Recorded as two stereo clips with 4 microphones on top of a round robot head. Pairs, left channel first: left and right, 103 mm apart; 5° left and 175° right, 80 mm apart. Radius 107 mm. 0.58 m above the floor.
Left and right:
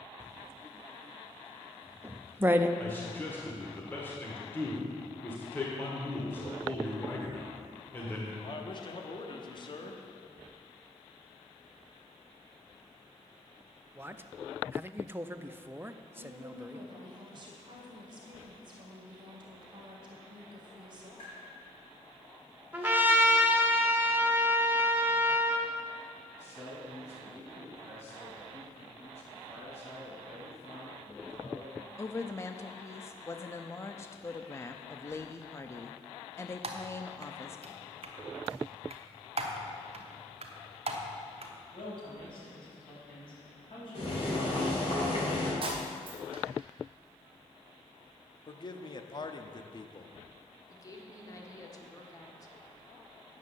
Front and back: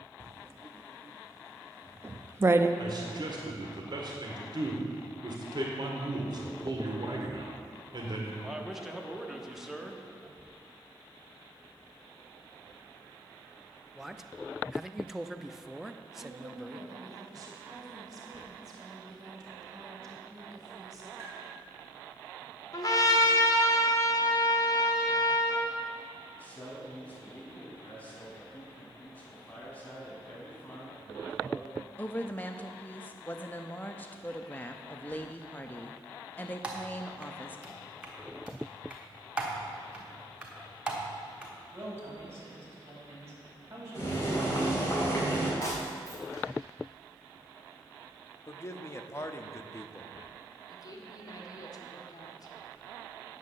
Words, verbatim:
Right. I suggested that the best thing to do was to take one rule from the Holy Writing, and then... I wish to have a word with you, sir. What? Haven't you told her before? Said Milbury. Over the mantelpiece was an enlarged photograph of Lady Hardy and a plain office. Forgive me at parting, good people. It gave me an idea to work out.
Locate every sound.
0.2 s writing: 145° right, 0.6 m
2.8 s a man speaking: 160° left, 1.6 m
8.4 s a man speaking: 100° left, 1.4 m
13.9 s a man speaking: 95° right, 0.6 m
16.2 s a woman speaking: 130° right, 1.9 m
21.2 s tapping: 130° left, 4 m
22.7 s a trumpet: 20° right, 1.8 m
26.4 s a man speaking: 75° left, 4 m
32.0 s a woman speaking: 55° left, 0.6 m
36.6 s typing on a keyboard: 95° right, 1.2 m
41.7 s a man speaking: 130° left, 4.5 m
44.0 s boiling: 65° left, 4 m
45.6 s breaking glass: 55° right, 1.3 m
48.5 s a man speaking: 55° left, 0.9 m
50.7 s a woman speaking: 40° left, 1.8 m